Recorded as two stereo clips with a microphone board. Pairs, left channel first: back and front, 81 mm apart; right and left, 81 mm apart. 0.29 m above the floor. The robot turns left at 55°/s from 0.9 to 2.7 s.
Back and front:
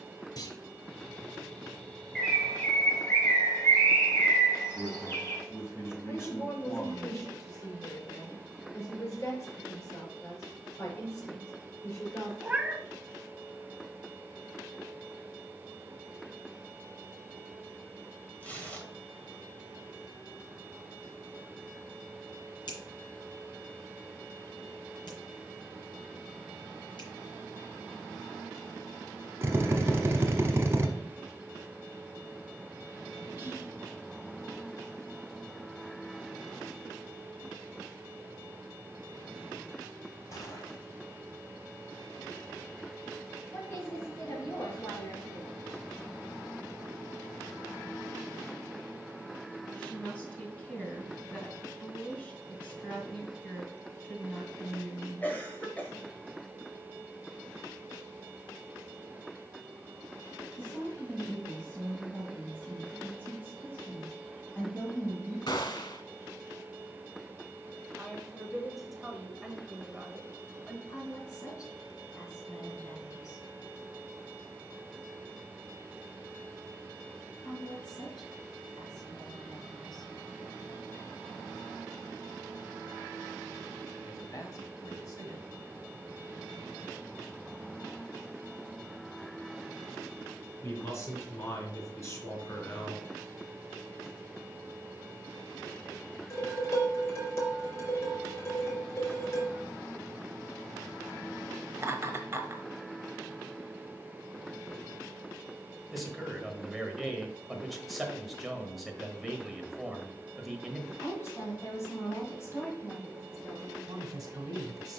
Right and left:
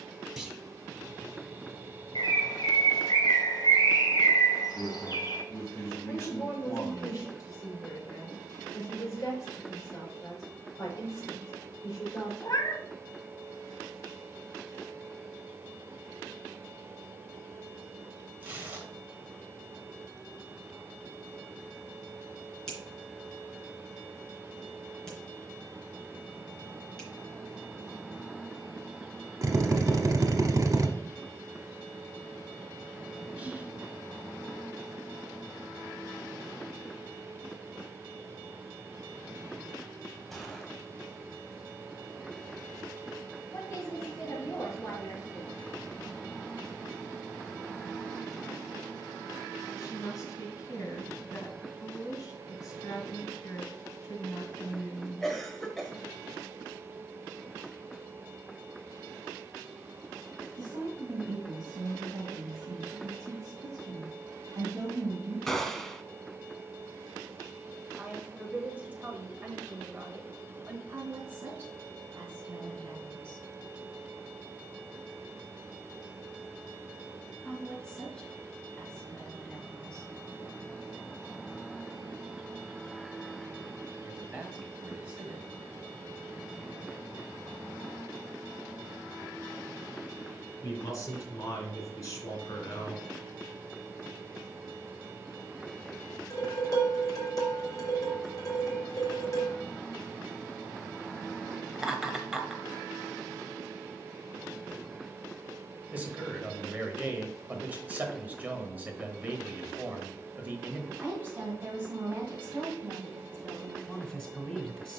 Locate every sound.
0.4 s a clunk: 175° left, 1.7 m
2.1 s a bird: 100° right, 2.5 m; by 5.4 s 130° right, 2.5 m
4.8 s a man speaking: 135° right, 1.9 m
6.1 s a woman speaking: 140° right, 3.5 m
12.4 s a cat meowing: 70° right, 0.8 m
18.4 s tearing paper: 130° left, 1.5 m
22.7 s a finger snap: 175° right, 3.5 m
29.4 s a drill: 55° left, 1.0 m
33.4 s whispering: 30° left, 1.3 m
40.3 s a gunshot: 175° right, 1.9 m
43.5 s a woman speaking: 130° right, 2 m
49.7 s a woman speaking: 110° right, 2.5 m
55.2 s a cough: 170° right, 1.1 m
60.6 s a woman speaking: 125° left, 2 m
65.5 s a gunshot: 175° right, 0.7 m
68.0 s a woman speaking: 80° left, 1.0 m
70.9 s a woman speaking: 145° left, 4 m
77.4 s a woman speaking: 165° right, 3.5 m
84.0 s a man speaking: 160° left, 1.9 m
90.6 s a man speaking: 135° right, 2.5 m
96.3 s dishes clattering: 135° right, 3 m
101.8 s laughter: 15° left, 1.1 m
105.9 s a man speaking: 85° left, 1.3 m
111.0 s a woman speaking: 145° left, 2 m
113.9 s a man speaking: 25° right, 1.9 m